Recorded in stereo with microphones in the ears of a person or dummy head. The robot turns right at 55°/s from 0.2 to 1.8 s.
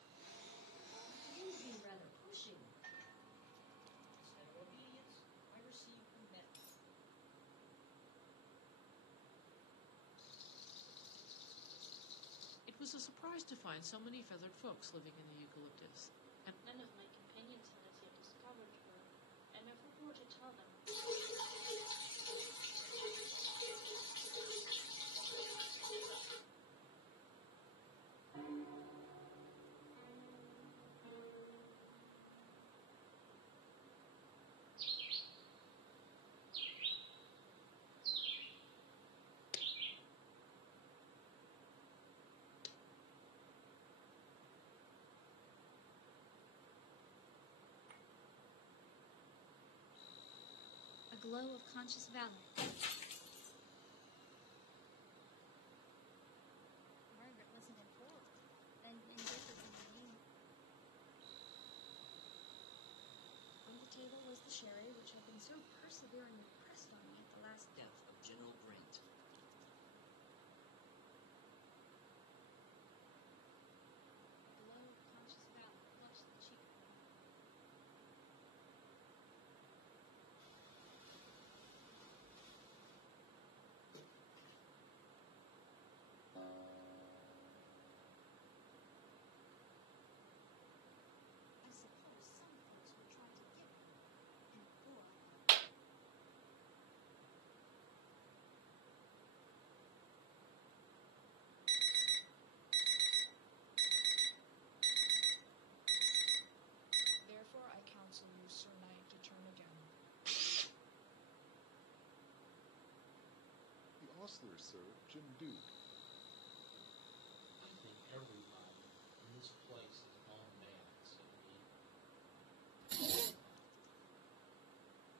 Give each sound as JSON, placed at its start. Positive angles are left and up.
{"t": 1.1, "sound": "a woman speaking", "azimuth_deg": -30, "distance_m": 6.0}
{"t": 2.8, "sound": "a microwave", "side_deg": -10, "distance_m": 4.5}
{"t": 4.2, "sound": "a man speaking", "side_deg": 15, "distance_m": 5.5}
{"t": 6.5, "sound": "a dropped coin", "side_deg": 45, "distance_m": 2.0}
{"t": 10.2, "sound": "a rattle", "side_deg": 35, "distance_m": 1.4}
{"t": 12.7, "sound": "a woman speaking", "side_deg": 65, "distance_m": 0.6}
{"t": 16.6, "sound": "a woman speaking", "side_deg": -20, "distance_m": 2.5}
{"t": 20.9, "sound": "dripping", "side_deg": 25, "distance_m": 3.5}
{"t": 28.3, "sound": "a piano", "side_deg": -20, "distance_m": 3.0}
{"t": 34.8, "sound": "a bird", "side_deg": -25, "distance_m": 3.5}
{"t": 39.5, "sound": "a clap", "side_deg": 50, "distance_m": 0.5}
{"t": 42.6, "sound": "a clap", "side_deg": 35, "distance_m": 1.0}
{"t": 47.9, "sound": "a clink", "side_deg": -45, "distance_m": 1.9}
{"t": 51.1, "sound": "a woman speaking", "side_deg": 45, "distance_m": 0.6}
{"t": 52.6, "sound": "breaking glass", "side_deg": 35, "distance_m": 1.0}
{"t": 57.1, "sound": "a woman speaking", "side_deg": 15, "distance_m": 0.6}
{"t": 59.2, "sound": "an explosion", "side_deg": 65, "distance_m": 1.1}
{"t": 63.7, "sound": "a woman speaking", "side_deg": 55, "distance_m": 1.1}
{"t": 67.8, "sound": "a man speaking", "side_deg": 75, "distance_m": 1.0}
{"t": 74.5, "sound": "a woman speaking", "side_deg": 40, "distance_m": 1.5}
{"t": 80.4, "sound": "breathing", "side_deg": 15, "distance_m": 5.5}
{"t": 83.9, "sound": "a splash", "side_deg": 20, "distance_m": 3.5}
{"t": 86.3, "sound": "a guitar", "side_deg": 25, "distance_m": 5.0}
{"t": 91.6, "sound": "a woman speaking", "side_deg": 80, "distance_m": 1.2}
{"t": 95.5, "sound": "a clap", "side_deg": -45, "distance_m": 0.5}
{"t": 101.7, "sound": "an alarm", "side_deg": -25, "distance_m": 3.5}
{"t": 107.2, "sound": "a woman speaking", "side_deg": -75, "distance_m": 0.8}
{"t": 110.2, "sound": "a drill", "side_deg": -40, "distance_m": 1.7}
{"t": 114.0, "sound": "a man speaking", "side_deg": -5, "distance_m": 0.6}
{"t": 117.6, "sound": "a man speaking", "side_deg": -30, "distance_m": 2.5}
{"t": 122.8, "sound": "a zipper", "side_deg": -25, "distance_m": 0.6}